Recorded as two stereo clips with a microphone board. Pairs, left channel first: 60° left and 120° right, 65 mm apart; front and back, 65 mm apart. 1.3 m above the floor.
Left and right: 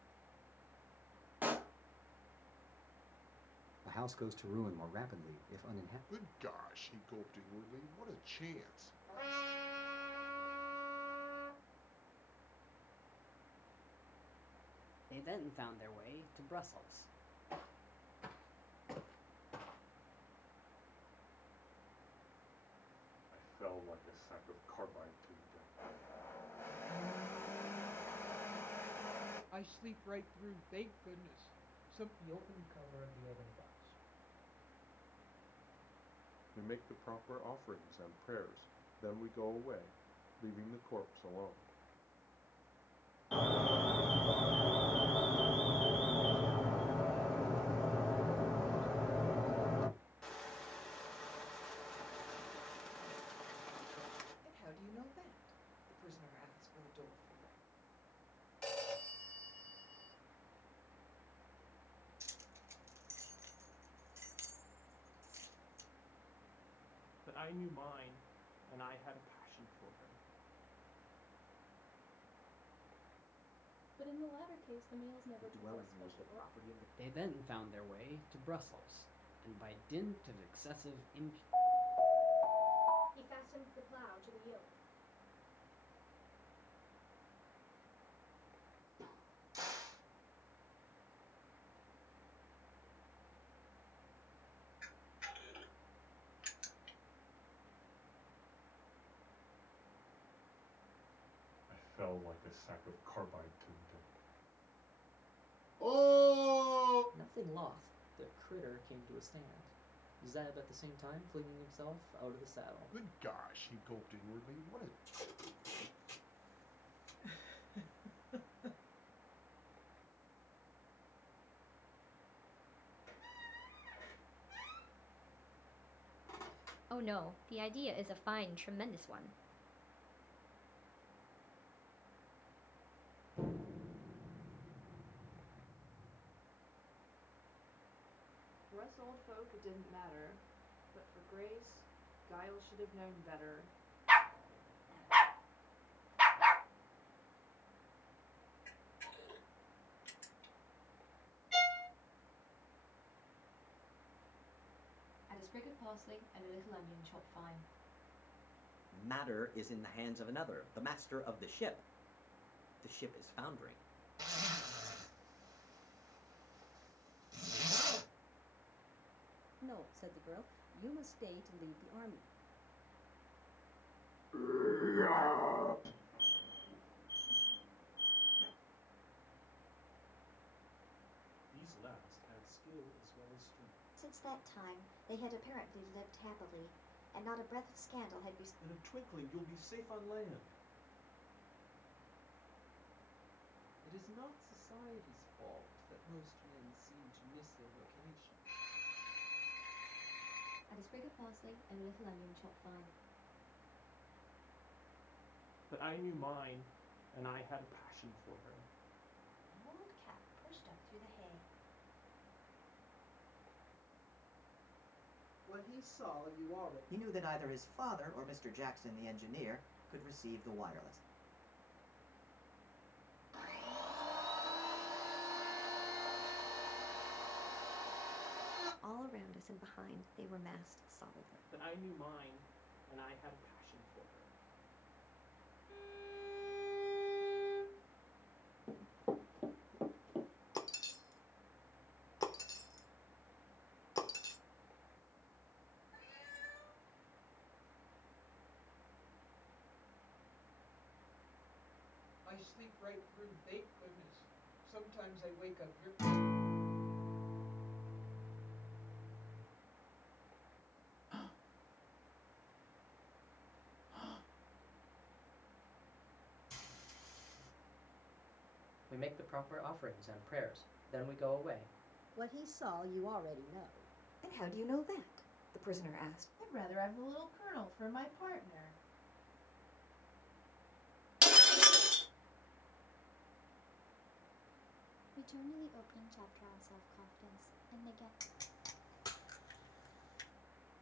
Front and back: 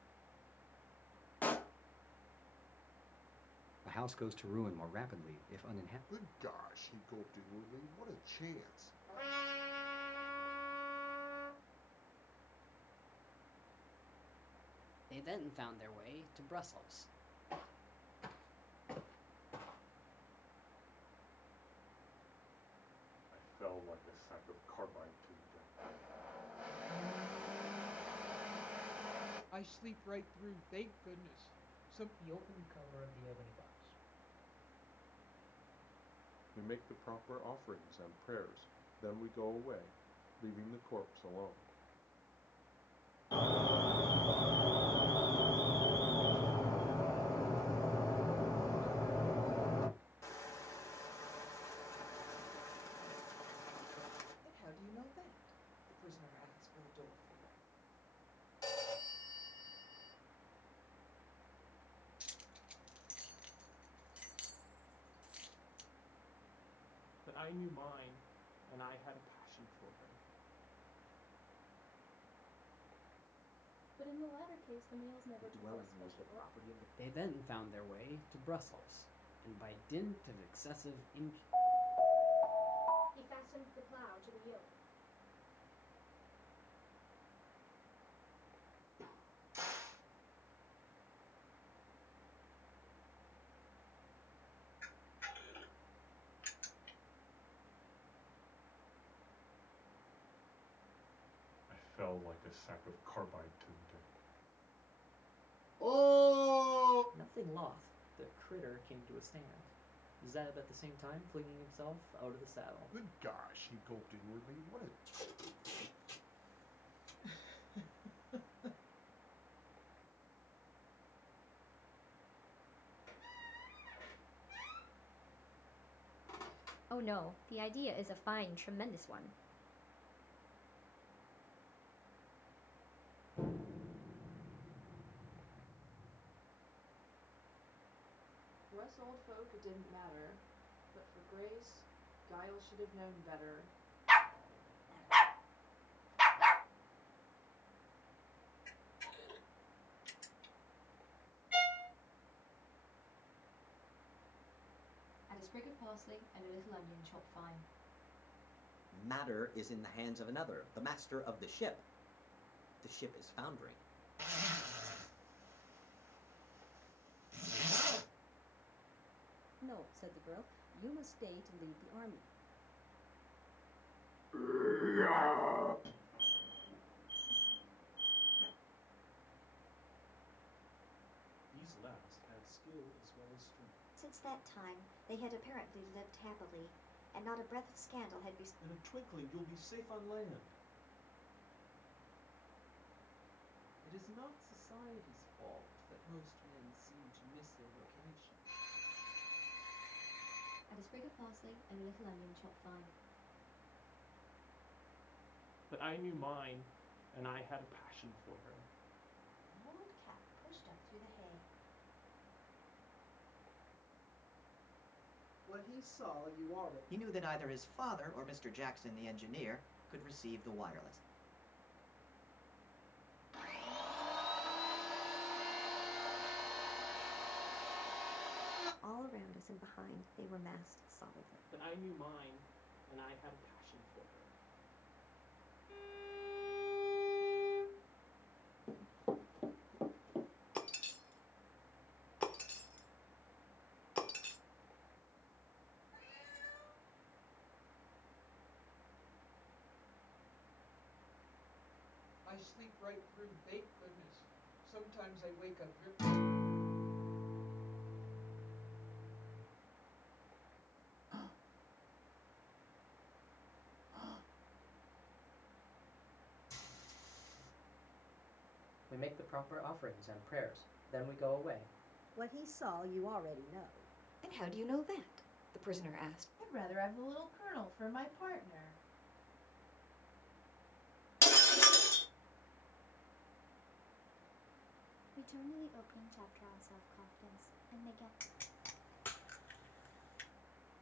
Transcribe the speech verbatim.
The house goes to ruin more rapidly if uninhabited. Good gosh, he gulped inwardly. What a chance. They then found their way to Brussels. I fell like a sack of carbide to death. I sleep right through, thank goodness. Some he opened the cover of the ebony box. We make the proper offerings and prayers. Then we go away, leaving the corpse alone. And how do you know that? The prisoner asked when the door flew back. But I knew mine, and I had a passion for her. But in the latter case, the males never took our special the property of the... They then found their way to Brussels, and by dint of excessive ink... He fastened the plough to the yoke. Fell like a sack of carbide to death. Oh! Nothing loth, the critter came to a stand. Zeb at the same time flinging himself out of the saddle. Good gosh, he gulped inwardly. What a... Oh no, the idea is a fine, tremendous one. For us old folk it didn't matter, but for Grace, Giles should have known better. Add a sprig of parsley and a little onion chopped fine. Matter is in the hands of another, the master of the ship. The ship is foundering. No, said the girl, you must stay to lead the army. These last had skill as well as strength. Since that time, they had apparently lived happily, and not a breath of scandal had been... In a twinkling, you'll be safe on land. It is not society's fault that most men seem to miss their vocation. Add a sprig of parsley and a little onion chopped fine. But I knew mine, and I had a passion for her. An old cat pushed up through the hay. What he saw, you already... He knew that either his father or Mister Jackson, the engineer, could receive the wireless. All around us and behind, they were massed solidly. But I knew mine, and I had a passion for her. I sleep right through, thank goodness. Sometimes I wake up very... We make the proper offerings and prayers. Then we go away. What he saw, you already know. And how do you know that? The prisoner asked. I'd rather have the little colonel for my partner. We turn to the opening chapter on self-confidence and begin.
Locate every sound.
1.4 s a pop: 65° right, 0.6 m
3.9 s a man speaking: 105° right, 0.6 m
6.1 s a man speaking: 25° right, 0.7 m
9.1 s a trumpet: 25° left, 2 m
15.1 s a man speaking: 95° left, 0.6 m
17.5 s footsteps: 130° right, 1.5 m; by 19.8 s straight ahead, 1.6 m
23.3 s a man speaking: 35° left, 2 m
25.8 s a blender: 110° left, 0.8 m
29.5 s a woman speaking: 70° right, 0.5 m
32.2 s a man speaking: 95° right, 1.8 m
36.5 s a man speaking: 25° left, 0.6 m
43.3 s an alarm: 20° right, 1.9 m
50.2 s crushing: 20° right, 1.0 m
54.4 s a woman speaking: 25° right, 1.7 m
58.6 s a phone ringing: 15° right, 1.5 m
62.2 s keys jangling: 115° right, 0.5 m
67.3 s a woman speaking: 10° left, 0.7 m
74.0 s a woman speaking: 40° left, 2.0 m
75.4 s a man speaking: 20° left, 0.8 m
77.0 s a man speaking: 55° right, 0.5 m
81.5 s an alarm: 30° left, 1.9 m
83.2 s a woman speaking: 25° left, 2 m
89.0 s a crack: 130° right, 1.1 m
94.8 s a camera shutter: 50° right, 1.7 m
101.7 s a man speaking: 90° right, 1.8 m
105.8 s a shout: 5° left, 2.5 m
107.1 s a man speaking: 120° right, 1.0 m
112.9 s a man speaking: 125° left, 0.8 m
115.0 s tape being pulled: 20° left, 2.5 m
117.2 s a giggle: 5° left, 1.3 m
123.1 s a squeak: 20° left, 2.0 m
126.9 s a woman speaking: 50° right, 0.6 m
133.4 s an explosion: 60° right, 0.9 m
138.7 s a woman speaking: straight behind, 0.9 m
144.1 s a dog barking: 100° right, 0.8 m
148.7 s a camera shutter: 5° left, 2 m
151.5 s a violin: 140° left, 0.9 m
155.3 s a woman speaking: 5° right, 3 m
158.9 s a man speaking: 15° left, 0.7 m
164.2 s a zipper: 125° right, 1.2 m
169.6 s a woman speaking: 150° right, 0.7 m
174.3 s a scream: 80° left, 1.0 m
175.8 s a fire alarm: 45° left, 2.5 m
181.5 s a man speaking: 15° left, 2 m
184.0 s a woman speaking: 40° left, 1.3 m
188.6 s a man speaking: 10° left, 1.5 m
193.8 s a woman speaking: 135° right, 1.2 m
198.4 s a phone ringing: 10° right, 1.7 m
200.7 s a woman speaking: 5° left, 3 m
205.7 s a woman speaking: 65° left, 0.6 m
209.5 s a woman speaking: 5° right, 3 m
215.5 s a woman speaking: 20° left, 1.9 m
216.9 s a man speaking: 85° right, 1.0 m
223.3 s a blender: 95° right, 1.3 m
228.8 s a woman speaking: 35° right, 0.7 m
231.5 s a woman speaking: 5° left, 2 m
235.7 s a violin: 10° right, 3 m
238.7 s running footsteps: 85° right, 1.5 m; by 240.3 s 170° right, 1.4 m
240.6 s breaking glass: 65° left, 0.8 m
245.9 s a cat meowing: 35° left, 2 m
252.2 s a woman speaking: 5° right, 3 m
256.0 s a guitar: 20° left, 1.4 m
261.1 s a gasp: 155° left, 0.5 m
266.5 s frying: 15° right, 2 m
268.9 s a man speaking: 40° right, 1.4 m
272.2 s a woman speaking: 130° right, 0.5 m
274.2 s a woman speaking: 100° left, 0.7 m
276.4 s a woman speaking: 55° left, 1.4 m
281.2 s breaking glass: 45° right, 1.5 m
285.2 s a woman speaking: 55° left, 0.7 m
288.2 s a pop: 60° left, 0.8 m